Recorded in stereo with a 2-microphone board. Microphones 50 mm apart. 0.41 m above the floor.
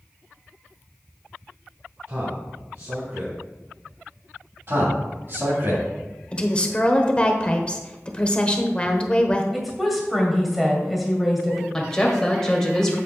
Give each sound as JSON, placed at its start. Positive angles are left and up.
{"t": 2.1, "sound": "a man speaking", "side_deg": -60, "distance_m": 2.5}
{"t": 4.7, "sound": "a man speaking", "side_deg": -50, "distance_m": 3.0}
{"t": 6.3, "sound": "a woman speaking", "side_deg": 20, "distance_m": 1.1}
{"t": 9.5, "sound": "a woman speaking", "side_deg": 0, "distance_m": 2.0}
{"t": 11.7, "sound": "a woman speaking", "side_deg": 10, "distance_m": 1.8}